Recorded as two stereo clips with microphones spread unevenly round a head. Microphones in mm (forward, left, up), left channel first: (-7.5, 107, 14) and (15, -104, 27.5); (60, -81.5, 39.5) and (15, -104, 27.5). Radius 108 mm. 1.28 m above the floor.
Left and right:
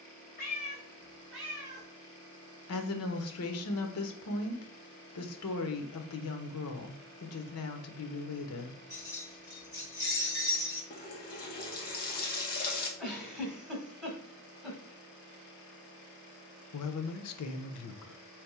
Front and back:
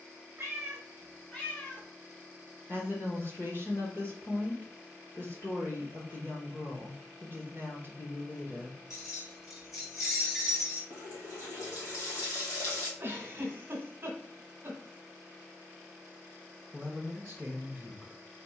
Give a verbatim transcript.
As an illustration of this point, the story of the young girl, which is now to be related. Eleven minutes, Game Duke.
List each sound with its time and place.
0.4 s a cat meowing: 125° left, 0.9 m; by 1.9 s 15° right, 1.4 m
2.7 s a woman speaking: 95° left, 0.8 m
8.9 s keys jangling: 20° left, 2.5 m
10.9 s a running tap: 45° left, 0.9 m
13.0 s a giggle: 160° right, 1.1 m
16.7 s a man speaking: 115° left, 0.6 m